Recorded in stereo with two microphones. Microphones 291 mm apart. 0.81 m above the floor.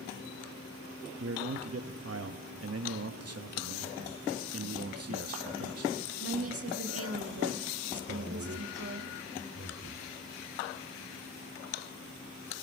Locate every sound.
1.2 s a man speaking: 55° right (ahead or behind), 0.9 m
6.2 s a woman speaking: 50° right (ahead or behind), 1.7 m
8.1 s a man speaking: 60° right (ahead or behind), 2.5 m